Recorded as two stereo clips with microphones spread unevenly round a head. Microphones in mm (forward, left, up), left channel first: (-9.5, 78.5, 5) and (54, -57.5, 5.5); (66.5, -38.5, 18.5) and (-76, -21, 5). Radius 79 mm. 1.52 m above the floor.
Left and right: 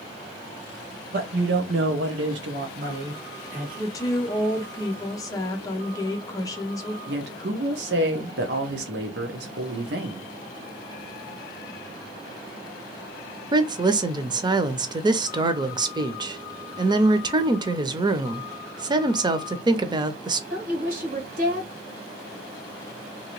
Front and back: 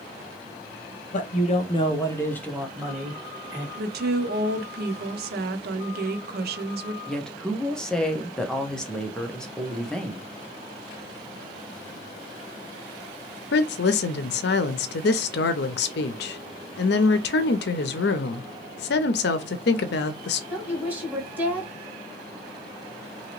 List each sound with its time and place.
1.1 s a man speaking: 40° right, 0.9 m; by 3.7 s 115° right, 1.4 m
3.8 s a woman speaking: 175° right, 0.7 m
7.1 s a woman speaking: 90° right, 0.9 m
13.5 s a woman speaking: 5° right, 0.6 m
20.5 s a woman speaking: 110° right, 2 m